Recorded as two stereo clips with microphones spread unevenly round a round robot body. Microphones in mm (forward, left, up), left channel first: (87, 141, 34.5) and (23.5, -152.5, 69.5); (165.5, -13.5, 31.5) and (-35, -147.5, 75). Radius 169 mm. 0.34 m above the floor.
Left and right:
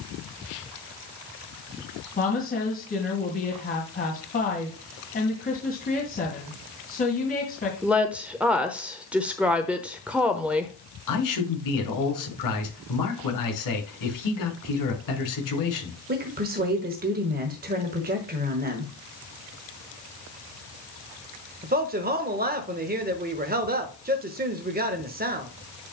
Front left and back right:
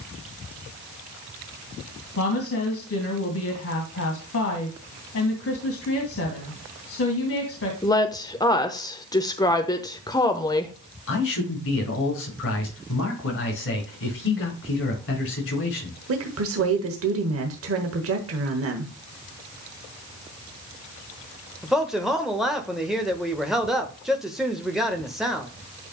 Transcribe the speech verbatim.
Mama says dinner will be at half past five and the Christmas tree at seven, so you may expect... Let us describe it calmly. I shouldn't be at all surprised. Mark what I say. If he got Peter a better situation. We could persuade this duty man to turn the projector on them. The folks at home will laugh when they hear that we were held up just as soon as we got into sound.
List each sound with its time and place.
2.2 s a woman speaking: 15° left, 2.5 m
7.8 s a woman speaking: 10° right, 1.0 m
11.1 s a man speaking: 70° left, 4.5 m
16.1 s a woman speaking: 160° right, 1.3 m
21.6 s a man speaking: 45° right, 1.2 m